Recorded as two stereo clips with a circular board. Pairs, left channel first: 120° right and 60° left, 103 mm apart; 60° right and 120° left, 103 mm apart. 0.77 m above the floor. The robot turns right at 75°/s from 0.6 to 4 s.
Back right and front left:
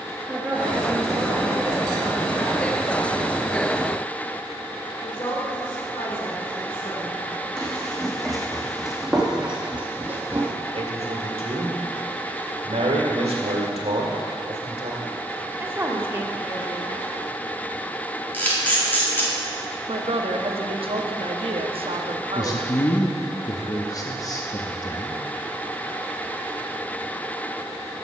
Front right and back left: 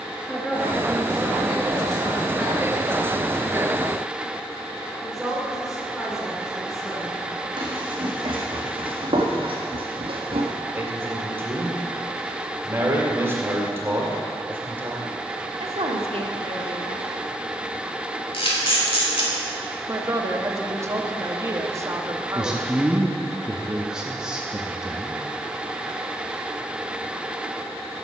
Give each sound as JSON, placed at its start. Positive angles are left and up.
{"t": 0.3, "sound": "a woman speaking", "azimuth_deg": 10, "distance_m": 1.1}
{"t": 5.0, "sound": "a woman speaking", "azimuth_deg": -155, "distance_m": 3.0}
{"t": 7.6, "sound": "running footsteps", "azimuth_deg": 155, "distance_m": 2.5}
{"t": 10.7, "sound": "a man speaking", "azimuth_deg": 55, "distance_m": 1.9}
{"t": 15.6, "sound": "a woman speaking", "azimuth_deg": 130, "distance_m": 1.3}
{"t": 18.3, "sound": "a camera shutter", "azimuth_deg": -50, "distance_m": 1.9}
{"t": 19.9, "sound": "a woman speaking", "azimuth_deg": 65, "distance_m": 0.9}
{"t": 22.4, "sound": "a man speaking", "azimuth_deg": -160, "distance_m": 0.6}